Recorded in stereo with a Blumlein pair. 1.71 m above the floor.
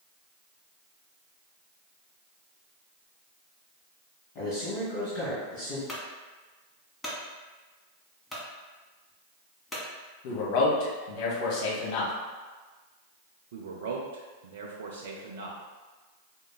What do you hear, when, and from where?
4.3 s a man speaking: 45° left, 1.4 m
5.9 s a clunk: 10° left, 1.3 m
10.2 s a man speaking: 45° left, 1.5 m
13.5 s a man speaking: 60° right, 0.5 m